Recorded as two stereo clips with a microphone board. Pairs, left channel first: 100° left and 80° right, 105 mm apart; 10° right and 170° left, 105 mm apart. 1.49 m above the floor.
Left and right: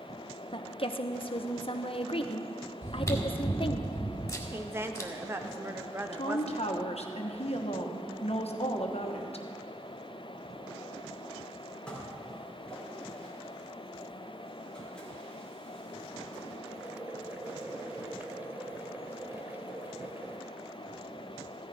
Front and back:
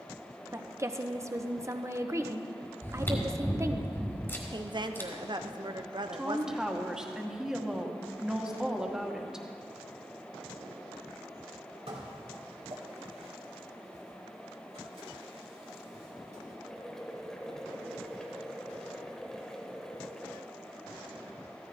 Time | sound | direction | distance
0.5 | a woman speaking | 115° left | 0.7 m
2.8 | chewing | 45° left | 1.8 m
4.5 | a woman speaking | 145° right | 0.8 m
6.1 | a woman speaking | 85° left | 1.2 m
11.9 | dishes clattering | straight behind | 3 m
16.7 | boiling | 80° right | 1.2 m